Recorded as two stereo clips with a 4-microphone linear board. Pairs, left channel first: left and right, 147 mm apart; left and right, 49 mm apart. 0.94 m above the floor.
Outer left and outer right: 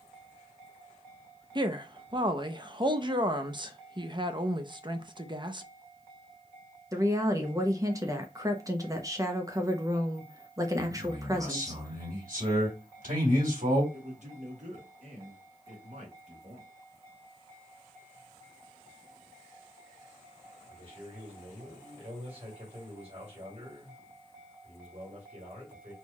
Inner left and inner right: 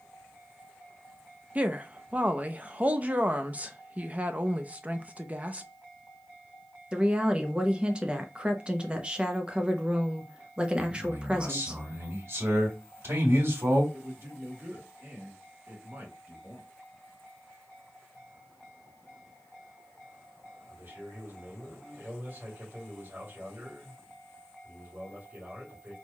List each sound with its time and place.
1.6 s a woman speaking: 35° right (ahead or behind), 0.5 m
6.9 s a woman speaking: 25° right (ahead or behind), 0.6 m
10.8 s a man speaking: 70° right (ahead or behind), 3 m
13.9 s a man speaking: 55° right (ahead or behind), 1.6 m
20.7 s a man speaking: 45° right (ahead or behind), 2 m